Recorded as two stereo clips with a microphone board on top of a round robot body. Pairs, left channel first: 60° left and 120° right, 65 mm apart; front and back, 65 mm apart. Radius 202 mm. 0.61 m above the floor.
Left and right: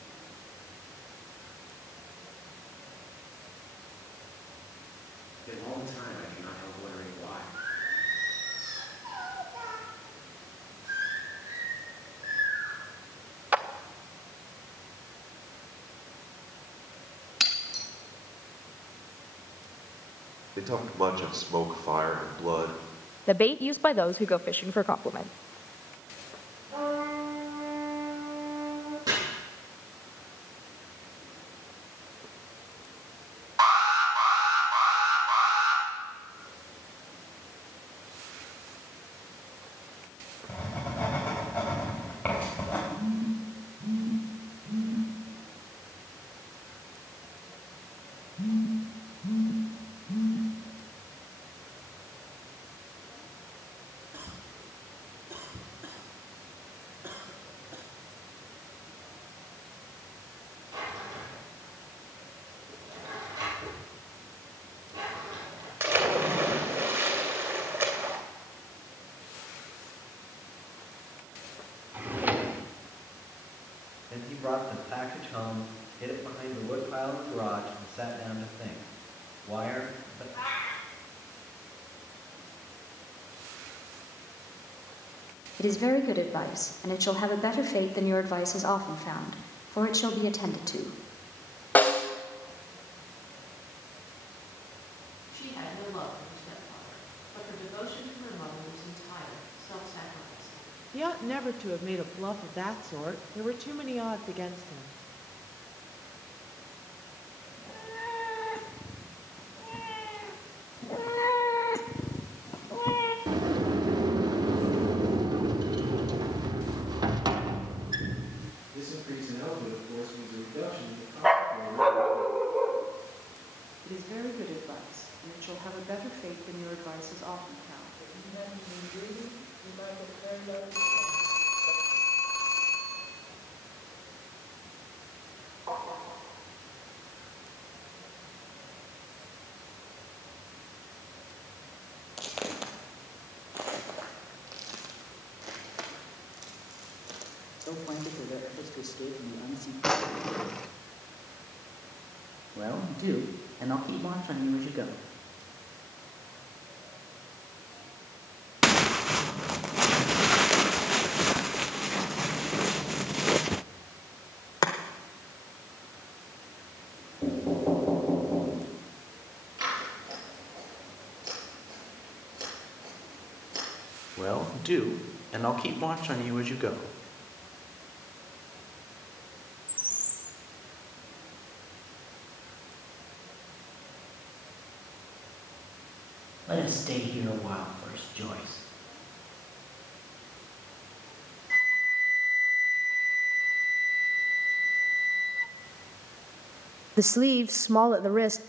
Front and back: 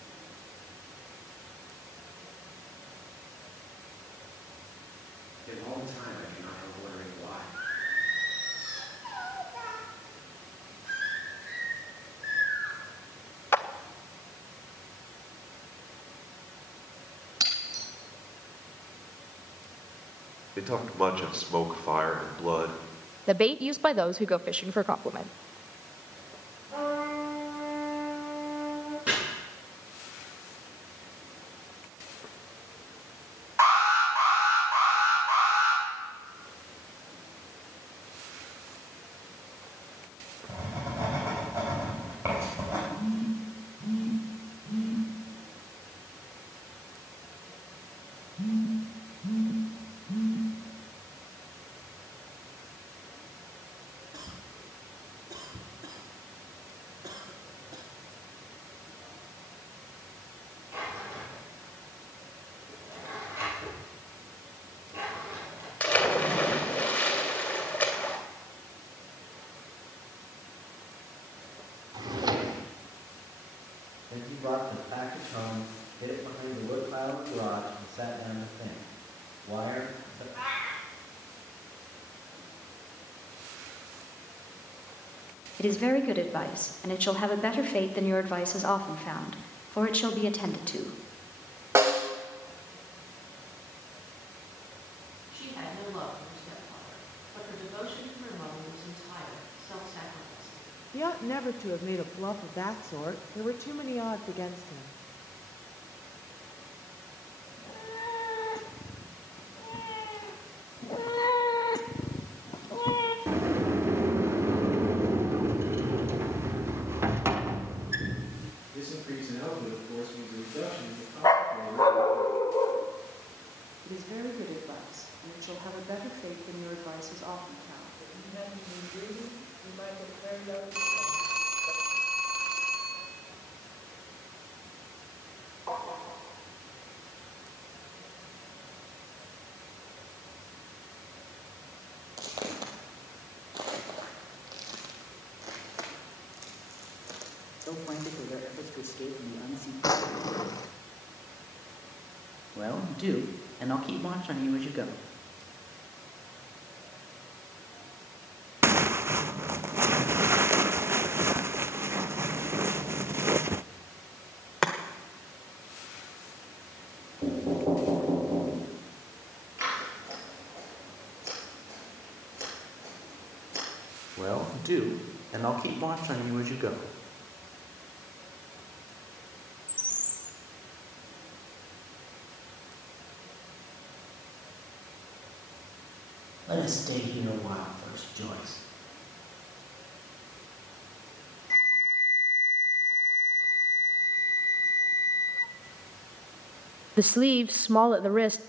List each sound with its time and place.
5.5 s a man speaking: 120° left, 9 m
7.5 s singing: 105° right, 5.5 m
13.5 s a clap: 55° right, 0.8 m
17.4 s breaking glass: 155° left, 1.4 m
20.6 s a man speaking: 110° right, 2.5 m
23.3 s a woman speaking: 115° left, 0.6 m
26.7 s a trumpet: 115° right, 5 m
29.1 s chopping: 110° right, 9.5 m
33.6 s an alarm: 130° right, 5 m
40.5 s writing: 130° left, 5 m
42.9 s a phone buzzing: 105° right, 9.5 m
48.4 s a phone buzzing: 110° left, 6.5 m
54.1 s a cough: 175° right, 1.7 m
60.7 s a drawer: 125° right, 7.5 m
65.8 s a splash: 70° right, 2.5 m
71.9 s a drawer: straight behind, 1.3 m
74.1 s a man speaking: 165° left, 4.5 m
80.3 s a cat meowing: 100° left, 6.5 m
85.6 s a woman speaking: 65° left, 1.9 m
91.8 s a snare drum: 125° left, 1.1 m
95.3 s a woman speaking: 110° left, 7.5 m
100.9 s a woman speaking: 35° right, 1.1 m
107.5 s a cat meowing: 15° right, 1.2 m
110.8 s a cat meowing: 20° left, 0.6 m
113.3 s a sliding door: 130° right, 0.9 m
118.7 s a man speaking: 120° right, 9.5 m
121.2 s a dog barking: 35° right, 0.9 m
123.8 s a woman speaking: 165° right, 2 m
128.0 s a woman speaking: 65° left, 4 m
130.7 s a phone ringing: 105° left, 2 m
135.7 s tapping: 110° right, 3 m
142.2 s footsteps: 150° left, 1.2 m; by 148.6 s 130° right, 3.5 m
147.6 s a man speaking: 55° left, 2 m
149.8 s a drawer: 20° right, 0.7 m
152.6 s a man speaking: 95° right, 1.9 m
158.6 s tearing paper: 155° left, 0.6 m
164.6 s chopping: 85° left, 0.6 m
167.2 s knocking: 160° left, 5 m
169.6 s scissors: 135° right, 9 m
174.2 s a man speaking: 140° left, 2 m
179.7 s a bird: 60° right, 1.3 m
186.5 s a man speaking: 175° left, 4 m
191.5 s a flute: 30° right, 0.6 m
197.0 s a woman speaking: 125° right, 0.6 m